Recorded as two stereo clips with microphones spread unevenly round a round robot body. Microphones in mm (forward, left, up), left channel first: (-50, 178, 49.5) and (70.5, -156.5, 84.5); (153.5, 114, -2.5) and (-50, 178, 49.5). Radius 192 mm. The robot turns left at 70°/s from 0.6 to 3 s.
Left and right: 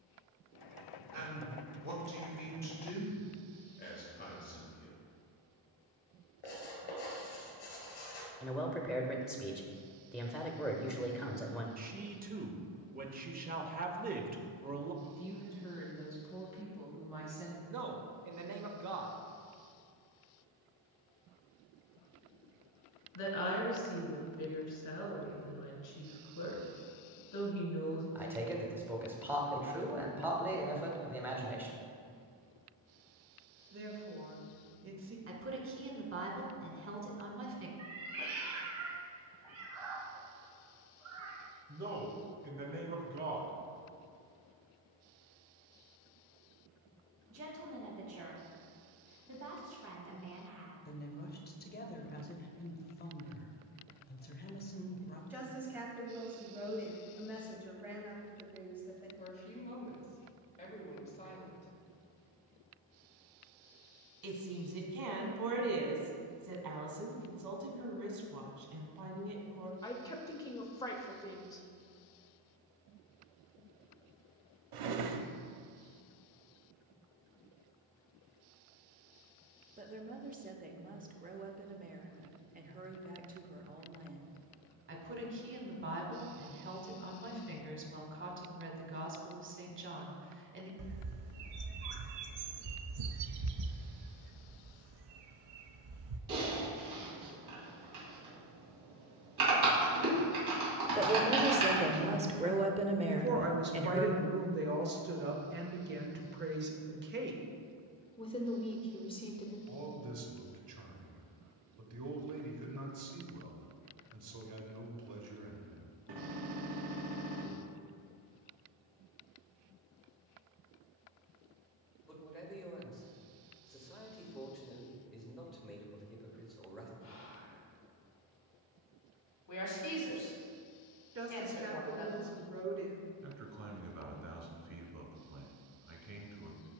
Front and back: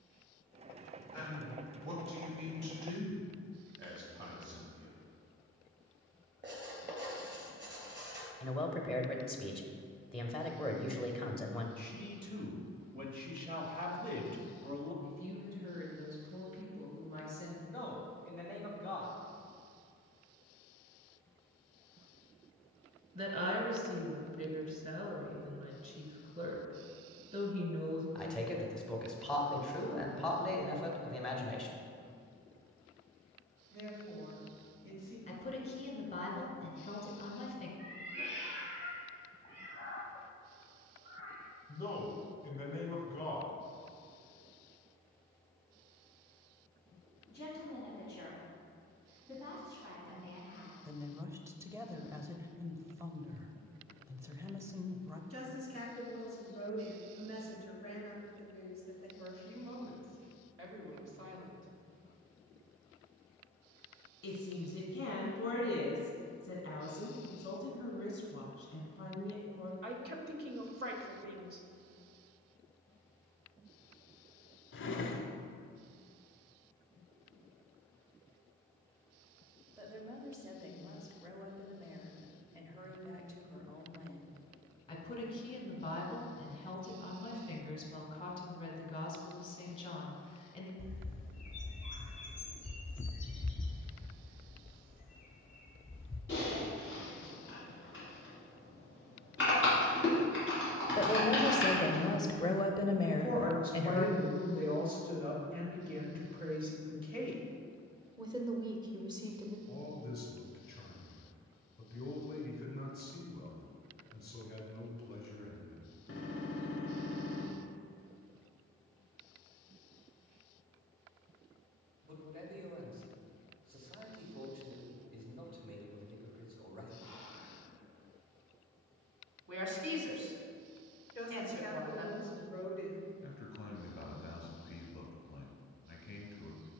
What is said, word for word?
"And what do you mean to do?" asked Hyacinthia. In a well-prepared written speech, the emphatic word usually comes at one. She, too, when she shall have lived for a lo- If you return those poor people whom I sent... No, in the name of God. That I receive a bigger salary than my chief clerk, though he knows... I take it that this book is partly true and partly an effort of the imagination. Therefore, it seems... I put a key in the Bible and held it on my finger. No, in the name of God. Gentlemen of the jury, the best friend a man had. Then they rushed together as if in thunder. Then Sir Hemison brought... Just as Captain Wilson rode in, a messenger ran up with the news that they... For a few moments, everyone was silent. It seems it can, for it is, said Allison, consulting her wristwatch and finding it for... I kept thinking of frightful things. But their mother said they must grow up in America and hurry back to her own land. I put a key in the Bible and held it on my fingers while Cotton read the Gospel of Saint John in the... But their mother said they must grow up in America. Before I was quite in the room, they all stood up and began to praise the cave. Within the week, he received a... All this looked charming, but the old lady could not see well, and so had no pleasure in it. But whatever your answer, society, fortunately, is not made up of hypocrites or rascals. We are Caesars. Just as Captain Wilson rode in. After climbing about a thousand feet above the plain, I came to a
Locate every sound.
1.1 s a man speaking: 75° right, 2.0 m; by 5.0 s 155° left, 2.0 m
6.4 s writing: 125° left, 3 m
8.4 s a man speaking: 30° left, 1.0 m
11.8 s a man speaking: 125° right, 0.9 m
15.0 s a woman speaking: 155° right, 2.5 m
17.6 s a man speaking: 85° right, 1.1 m
23.1 s a woman speaking: 110° left, 2.5 m
28.1 s a man speaking: 20° left, 1.3 m
33.7 s a woman speaking: 115° right, 1.6 m
35.3 s a woman speaking: 30° right, 1.7 m
37.8 s a cat meowing: 120° right, 1.1 m
41.7 s a man speaking: 30° right, 1.7 m
47.3 s a woman speaking: 120° right, 2 m
50.9 s a woman speaking: 75° left, 1.0 m
55.3 s a woman speaking: 160° right, 1.8 m
59.2 s a woman speaking: 170° left, 1.9 m
64.2 s a woman speaking: 50° right, 2.5 m
69.8 s a woman speaking: 170° left, 1.0 m
74.7 s a drawer: 45° right, 0.7 m
79.8 s a woman speaking: 110° right, 1.0 m
84.9 s a woman speaking: 30° right, 1.6 m
90.8 s a bird: 90° right, 0.7 m
96.3 s typing on a keyboard: 110° right, 2.5 m
101.0 s a woman speaking: 5° right, 0.9 m
103.1 s a woman speaking: 120° right, 1.2 m
108.2 s a woman speaking: 90° left, 1.0 m
109.7 s a man speaking: 70° right, 1.7 m
116.1 s a gunshot: 90° right, 2.5 m
122.0 s a man speaking: 170° right, 1.6 m
127.0 s whispering: 145° left, 2.5 m
129.5 s a woman speaking: 130° left, 2 m
131.2 s a woman speaking: 65° right, 1.4 m
133.2 s a man speaking: 30° right, 1.7 m